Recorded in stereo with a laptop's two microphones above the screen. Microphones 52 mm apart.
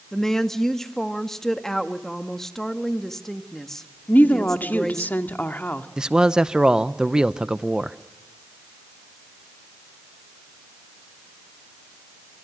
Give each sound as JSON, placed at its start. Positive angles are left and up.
{"t": 0.1, "sound": "a woman speaking", "side_deg": 10, "distance_m": 1.6}
{"t": 4.1, "sound": "a woman speaking", "side_deg": 35, "distance_m": 1.8}
{"t": 6.0, "sound": "a man speaking", "side_deg": -15, "distance_m": 0.7}